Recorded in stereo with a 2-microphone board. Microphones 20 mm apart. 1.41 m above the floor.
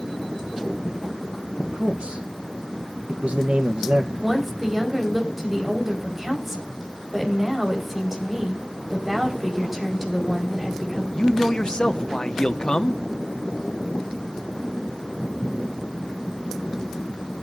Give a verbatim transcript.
Of course. It was the name of Zerg. Once the younger looked to the older for counsel, but now it seemed to me the bowed figure turned to the one that had become... You know yourself why he'll come.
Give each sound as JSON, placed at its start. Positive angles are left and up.
{"t": 1.6, "sound": "a man speaking", "side_deg": -80, "distance_m": 1.0}
{"t": 4.2, "sound": "a woman speaking", "side_deg": -10, "distance_m": 4.5}
{"t": 11.1, "sound": "a man speaking", "side_deg": 40, "distance_m": 1.3}